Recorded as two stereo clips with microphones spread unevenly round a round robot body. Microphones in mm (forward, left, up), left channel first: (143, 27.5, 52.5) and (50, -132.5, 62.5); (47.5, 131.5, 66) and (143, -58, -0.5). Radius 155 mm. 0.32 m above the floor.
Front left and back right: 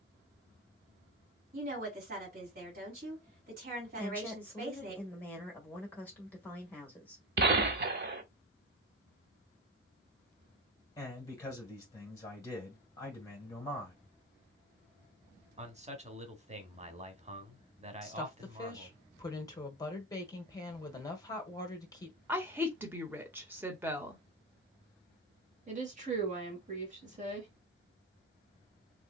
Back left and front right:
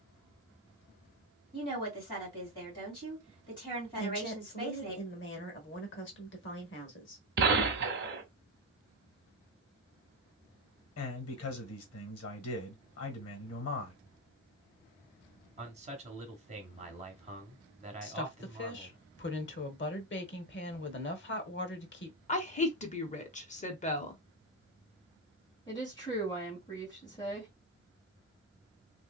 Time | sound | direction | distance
1.5 | a woman speaking | 165° right | 2.5 m
4.0 | a woman speaking | 130° left | 1.4 m
7.4 | a gunshot | 90° right | 0.9 m
11.0 | a man speaking | 130° left | 1.7 m
15.6 | a man speaking | 75° right | 1.4 m
18.0 | a woman speaking | 110° left | 1.0 m
22.3 | a woman speaking | 170° left | 0.8 m
25.7 | a woman speaking | 160° right | 1.9 m